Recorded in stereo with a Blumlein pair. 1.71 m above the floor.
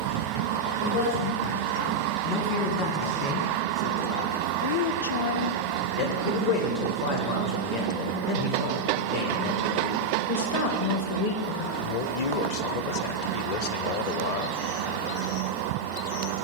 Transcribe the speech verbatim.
No fear of that, eh? Yeah, we'll wait until five miles from the end. Then we can we start once a week. Well, you watch some of us have to be listening all the while.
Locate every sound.
0.8 s a woman speaking: 70° left, 4 m; by 2.0 s 80° left, 4 m
2.2 s a man speaking: 50° left, 1.8 m
4.6 s a woman speaking: 70° left, 0.8 m
6.0 s a man speaking: 65° left, 1.8 m
10.3 s a woman speaking: 55° left, 1.3 m
11.8 s a man speaking: 50° left, 1.0 m